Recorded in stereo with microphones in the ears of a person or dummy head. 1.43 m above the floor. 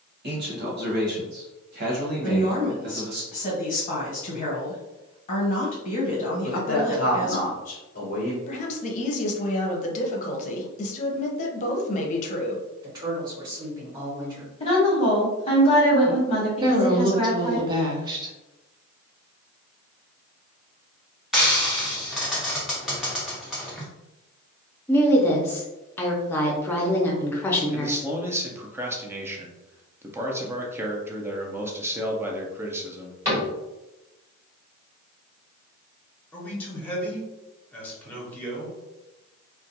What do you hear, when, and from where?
0.2 s a man speaking: 60° right (ahead or behind), 1.0 m
2.2 s a woman speaking: 50° left (ahead or behind), 1.1 m
6.4 s a man speaking: 55° left (ahead or behind), 1.0 m
8.5 s a woman speaking: 45° left (ahead or behind), 0.7 m
12.8 s a woman speaking: 20° right (ahead or behind), 1.2 m
14.6 s a woman speaking: 35° left (ahead or behind), 1.0 m
16.6 s a woman speaking: 25° right (ahead or behind), 0.7 m
21.3 s frying: centre (ahead or behind), 0.7 m
24.9 s a woman speaking: 10° left (ahead or behind), 0.7 m
27.7 s a man speaking: 15° right (ahead or behind), 0.5 m
33.2 s a cupboard door: 15° right (ahead or behind), 1.4 m
36.3 s a man speaking: 5° left (ahead or behind), 0.8 m